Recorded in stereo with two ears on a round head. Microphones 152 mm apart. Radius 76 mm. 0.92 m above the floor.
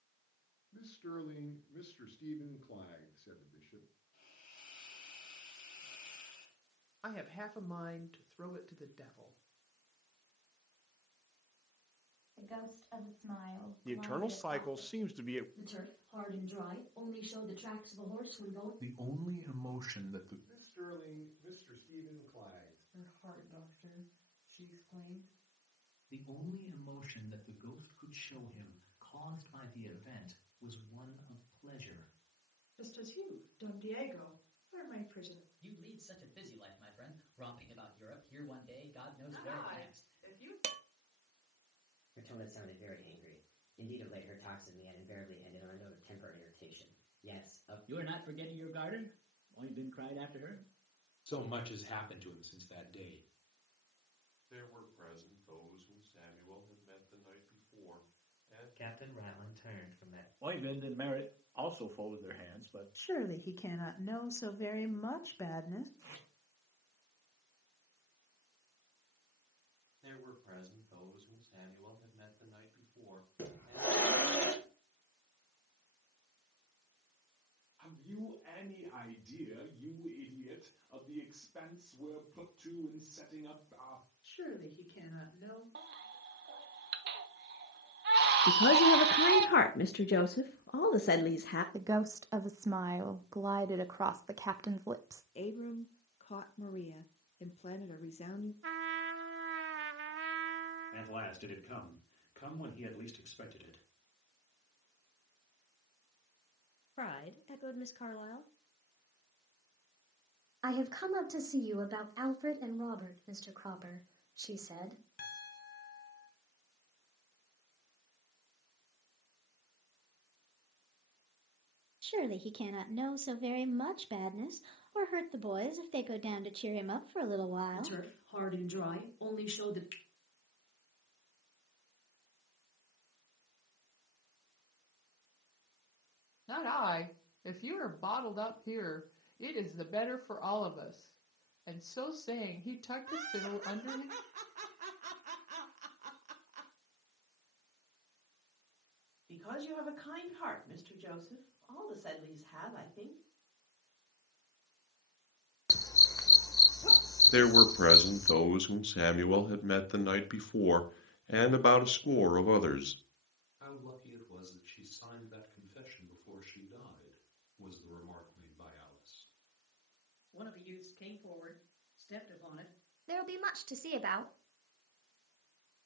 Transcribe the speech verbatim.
Miss Sterling, Mister Stephen Clyde, said the bishop. I have half a mind to throw it to the devil. A ghost of a smile. The eternal cycle seems to be a... The turf, hard and dry, only showed the tracks of a horse when going... The only emotion that the... Miss Sterling, Mister Stephen Clyde. Her heart, Doctor, she exclaimed. The only emotion that the ghost could show him, caused by the event, was one of pleasure. Just as you, Don Diego, are my prisoner. You lead such a busy life, my friend, romping about Europe, here one day, God knows where ah, next. If you... Her tone had sounded very angry. Indeed, of late, her talks of me had invariably ended on a note of temper and irritation. Yes, of... You are not forgetting your garter? Only been cried after her? So much has happened to him since that day. There were present those whom Samuel had met the night before, and... Captain Rattlin turned from that. Oyvind and Merritt also folded their hands, but... Surely he cannot know so very much badness. There were present those whom Samuel had met the night before, and... Have you any idea, you idiot, of the expense we're put to in setting up our... Surely he cannot know. Because you have a kind heart, Mister Joseph, all the Sedleys have... The ghost of a smile glided across the captain's lips. Abram caught Maria and planted a resounding... At last did it come, come when he had least expected it. Pride, echoed Miss Carlyle. I have come up to see you about Alfred and Robert, Mister Cropper, she said. Surely he cannot know so very much badness, or hurt the boys if they go down to cheer him up for a little while. The turf, hard and dry, only showed the... Not I. If you are bottled up here, it is the better for all of us. And so saying, he tucked his fiddle under his... Because you have a kind heart, Mister Joseph. All the Sedleys have, I think. There were present those whom Samuel had met the night before, and about a score of others. How lucky it was that she signed that confession before she died, was the remark made by Alice. One of the youths came forward, stepped upon it. There'll be much to see about.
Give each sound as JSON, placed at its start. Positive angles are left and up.
{"t": 0.7, "sound": "a man speaking", "side_deg": 65, "distance_m": 1.7}
{"t": 4.1, "sound": "a hiss", "side_deg": 55, "distance_m": 3.5}
{"t": 7.0, "sound": "a woman speaking", "side_deg": 0, "distance_m": 1.1}
{"t": 12.4, "sound": "a woman speaking", "side_deg": -5, "distance_m": 6.5}
{"t": 13.8, "sound": "a man speaking", "side_deg": 0, "distance_m": 0.6}
{"t": 15.6, "sound": "a woman speaking", "side_deg": -10, "distance_m": 4.0}
{"t": 18.8, "sound": "a man speaking", "side_deg": -20, "distance_m": 1.4}
{"t": 20.5, "sound": "a man speaking", "side_deg": -15, "distance_m": 5.5}
{"t": 22.9, "sound": "a woman speaking", "side_deg": -15, "distance_m": 5.0}
{"t": 26.1, "sound": "a man speaking", "side_deg": 50, "distance_m": 2.5}
{"t": 32.8, "sound": "a woman speaking", "side_deg": 80, "distance_m": 3.0}
{"t": 35.6, "sound": "a man speaking", "side_deg": -5, "distance_m": 6.5}
{"t": 39.3, "sound": "a woman speaking", "side_deg": 80, "distance_m": 3.5}
{"t": 40.6, "sound": "dishes clattering", "side_deg": -40, "distance_m": 0.6}
{"t": 42.2, "sound": "a man speaking", "side_deg": 30, "distance_m": 2.0}
{"t": 47.9, "sound": "a man speaking", "side_deg": -60, "distance_m": 1.2}
{"t": 51.3, "sound": "a man speaking", "side_deg": 35, "distance_m": 2.0}
{"t": 54.5, "sound": "a man speaking", "side_deg": 5, "distance_m": 4.0}
{"t": 58.8, "sound": "a man speaking", "side_deg": 50, "distance_m": 3.0}
{"t": 60.4, "sound": "a man speaking", "side_deg": -15, "distance_m": 1.5}
{"t": 63.0, "sound": "a woman speaking", "side_deg": 15, "distance_m": 0.9}
{"t": 66.0, "sound": "tape being pulled", "side_deg": -20, "distance_m": 5.0}
{"t": 70.0, "sound": "a man speaking", "side_deg": -30, "distance_m": 5.0}
{"t": 73.4, "sound": "a hiss", "side_deg": 10, "distance_m": 3.5}
{"t": 77.8, "sound": "a man speaking", "side_deg": -5, "distance_m": 2.5}
{"t": 84.2, "sound": "a woman speaking", "side_deg": 65, "distance_m": 2.5}
{"t": 85.8, "sound": "a baby crying", "side_deg": -65, "distance_m": 1.1}
{"t": 88.5, "sound": "a woman speaking", "side_deg": 60, "distance_m": 0.7}
{"t": 91.7, "sound": "a woman speaking", "side_deg": -20, "distance_m": 0.6}
{"t": 95.3, "sound": "a woman speaking", "side_deg": 35, "distance_m": 0.6}
{"t": 98.6, "sound": "a trumpet", "side_deg": -75, "distance_m": 0.7}
{"t": 100.9, "sound": "a man speaking", "side_deg": 45, "distance_m": 2.5}
{"t": 107.0, "sound": "a woman speaking", "side_deg": 35, "distance_m": 0.8}
{"t": 110.6, "sound": "a woman speaking", "side_deg": -20, "distance_m": 1.3}
{"t": 115.2, "sound": "a piano", "side_deg": 55, "distance_m": 2.0}
{"t": 122.0, "sound": "a woman speaking", "side_deg": -35, "distance_m": 0.7}
{"t": 127.7, "sound": "a woman speaking", "side_deg": 80, "distance_m": 2.0}
{"t": 129.9, "sound": "a finger snap", "side_deg": 70, "distance_m": 1.8}
{"t": 136.5, "sound": "a woman speaking", "side_deg": 25, "distance_m": 1.2}
{"t": 143.1, "sound": "laughter", "side_deg": -45, "distance_m": 0.9}
{"t": 149.3, "sound": "a woman speaking", "side_deg": -5, "distance_m": 4.5}
{"t": 155.7, "sound": "a dog barking", "side_deg": 20, "distance_m": 0.6}
{"t": 157.3, "sound": "a man speaking", "side_deg": 75, "distance_m": 0.9}
{"t": 163.6, "sound": "a man speaking", "side_deg": 70, "distance_m": 3.5}
{"t": 170.3, "sound": "a man speaking", "side_deg": 65, "distance_m": 2.5}
{"t": 173.1, "sound": "a woman speaking", "side_deg": -55, "distance_m": 0.9}